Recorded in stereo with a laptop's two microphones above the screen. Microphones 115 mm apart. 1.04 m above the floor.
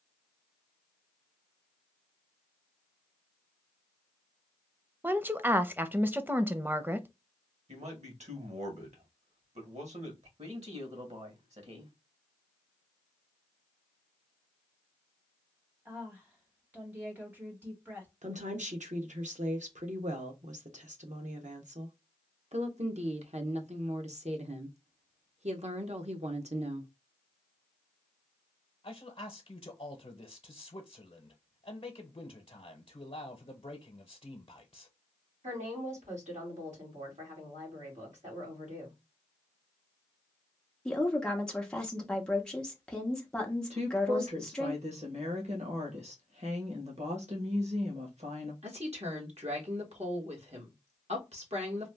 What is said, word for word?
Why don't you ask after Mister Thornton, Margaret? He might be too morbid, but wasn't it "Reading to you, little boy," said he. Sometimes she treated her slaves pretty well, was the testimony of Ansel. Philip indeed had nothing more to say to him. He had learned all he wanted to know. I shall ask you to alter this to Switzerland, and make it winter time to allow for the breaking of steam pipes. Her name was posted on the bulletin board for having library books that were overdue. The overgarments were fastened by brooches, pins, buttons, Two girdles, portraits string. by this American artist hang in the Boston Museum of Fine Arts. As he turned, dragging the pole with him, up sprang the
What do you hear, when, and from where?
5.0 s a woman speaking: 15° right (ahead or behind), 0.6 m
7.7 s a man speaking: 70° right (ahead or behind), 1.5 m
10.4 s a man speaking: 60° right (ahead or behind), 1.6 m
15.8 s a woman speaking: 15° right (ahead or behind), 1.3 m
18.2 s a woman speaking: 80° right, 1.0 m
22.5 s a woman speaking: 65° right (ahead or behind), 0.9 m
28.8 s a man speaking: 50° left (ahead or behind), 0.9 m
35.4 s a woman speaking: 75° right (ahead or behind), 2 m
40.9 s a woman speaking: 5° left (ahead or behind), 0.8 m
43.7 s a woman speaking: 65° right (ahead or behind), 1.4 m
48.6 s a woman speaking: 60° right (ahead or behind), 1.5 m